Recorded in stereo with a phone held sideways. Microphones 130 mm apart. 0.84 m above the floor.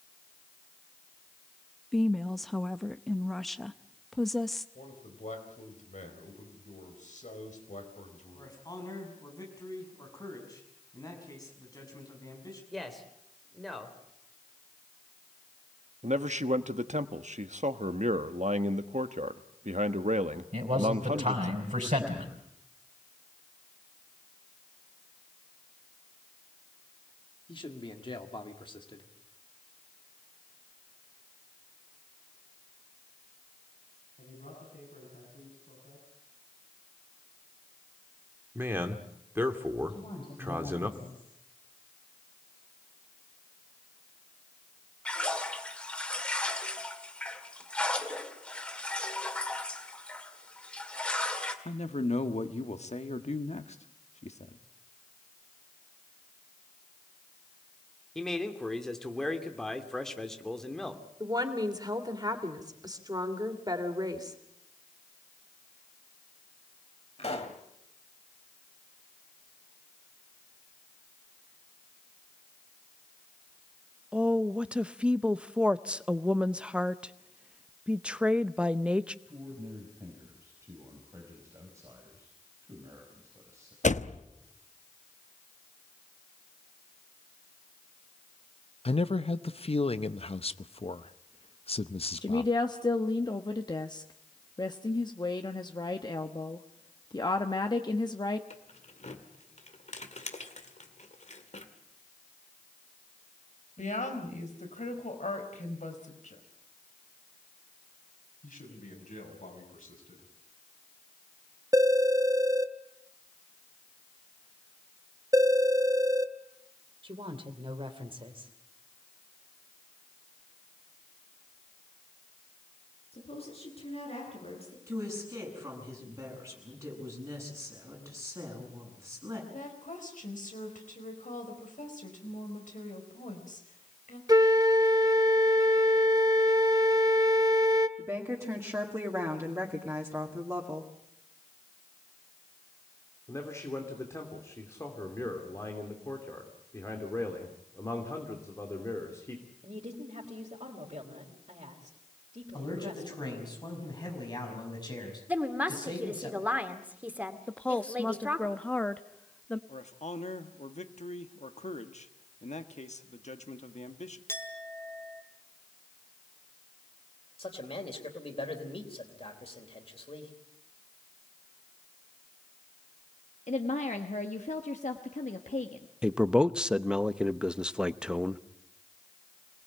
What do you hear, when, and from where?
1.9 s a woman speaking: centre (ahead or behind), 0.6 m
4.8 s a man speaking: 70° left (ahead or behind), 5 m
8.3 s a man speaking: 30° left (ahead or behind), 6 m
12.7 s a man speaking: centre (ahead or behind), 4 m
16.0 s a man speaking: 65° right (ahead or behind), 1.1 m
20.5 s a man speaking: 70° right (ahead or behind), 4.5 m
27.5 s a man speaking: 40° left (ahead or behind), 2.5 m
34.2 s a man speaking: 85° left, 7 m
38.5 s a man speaking: 15° right (ahead or behind), 1.8 m
39.9 s a woman speaking: 40° left (ahead or behind), 5 m
45.0 s a splash: 10° left (ahead or behind), 2 m
51.6 s a man speaking: 55° left (ahead or behind), 1.4 m
58.1 s a man speaking: 5° left (ahead or behind), 2.5 m
61.2 s a woman speaking: 30° right (ahead or behind), 3 m
67.2 s a pop: 50° left (ahead or behind), 2 m
74.1 s a woman speaking: 10° right (ahead or behind), 0.7 m
79.2 s a man speaking: 20° right (ahead or behind), 5 m
83.8 s a door slam: 65° left (ahead or behind), 0.8 m
88.8 s a man speaking: 45° left (ahead or behind), 0.7 m
92.2 s a woman speaking: 30° left (ahead or behind), 1.0 m
98.5 s keys jangling: 60° left (ahead or behind), 2 m
103.8 s a woman speaking: 65° left (ahead or behind), 4 m
108.4 s a man speaking: 80° left, 6 m
111.7 s a phone ringing: 25° right (ahead or behind), 0.8 m
117.0 s a woman speaking: 40° right (ahead or behind), 2.5 m
123.1 s a woman speaking: 50° left (ahead or behind), 10 m
124.9 s a woman speaking: 20° right (ahead or behind), 9 m
129.5 s a woman speaking: 75° left (ahead or behind), 5 m
134.3 s a flute: 30° right (ahead or behind), 0.8 m
138.0 s a woman speaking: 20° right (ahead or behind), 2 m
143.3 s a man speaking: 20° left (ahead or behind), 3 m
149.6 s a woman speaking: 50° right (ahead or behind), 4 m
152.5 s a man speaking: 35° left (ahead or behind), 6 m
155.3 s a woman speaking: 15° right (ahead or behind), 2 m
157.5 s a woman speaking: 10° left (ahead or behind), 0.9 m
159.7 s a man speaking: 60° left (ahead or behind), 1.5 m
164.3 s a clink: 20° left (ahead or behind), 1.6 m
167.4 s a man speaking: 45° left (ahead or behind), 3 m
173.5 s a woman speaking: 65° left (ahead or behind), 1.3 m
176.0 s a man speaking: 5° right (ahead or behind), 0.7 m